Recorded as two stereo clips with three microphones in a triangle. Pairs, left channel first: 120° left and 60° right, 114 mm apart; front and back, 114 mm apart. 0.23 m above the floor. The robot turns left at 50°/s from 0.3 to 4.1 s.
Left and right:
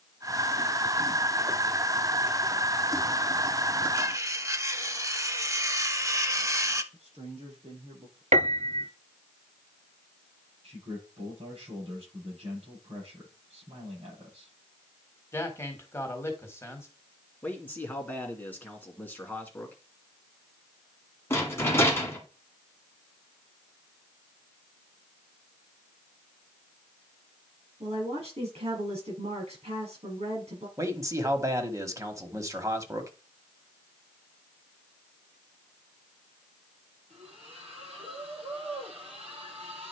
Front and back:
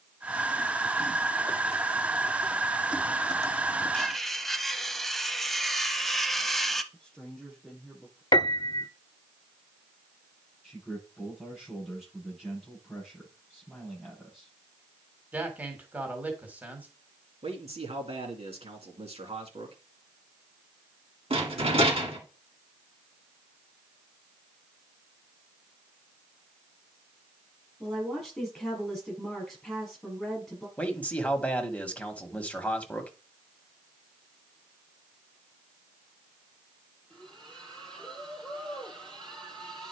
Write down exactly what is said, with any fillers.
Stranger's been here before. She gripped both our shoulders with a gentle pressure, smiling at us. Jack ain't got a lick of sense. Wait and see how bad it is, counseled Mister Hosbrook. Well, I watched these Kabbalistic marks pass from red to black. Wait and see how bad it is, counseled Mister Hosbrook.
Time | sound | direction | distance
3.9 | cutlery clinking | 75° right | 0.8 m
6.9 | a man speaking | 80° right | 6.5 m
8.3 | a piano | 45° right | 0.7 m
10.6 | a man speaking | 95° right | 7.5 m
15.3 | a man speaking | 130° left | 1.6 m
17.4 | a man speaking | 165° right | 2 m
21.3 | a rattle | 175° right | 2.5 m
27.8 | a woman speaking | 90° right | 6 m
30.8 | a man speaking | 60° right | 1.2 m
37.1 | a splash | 85° right | 7.5 m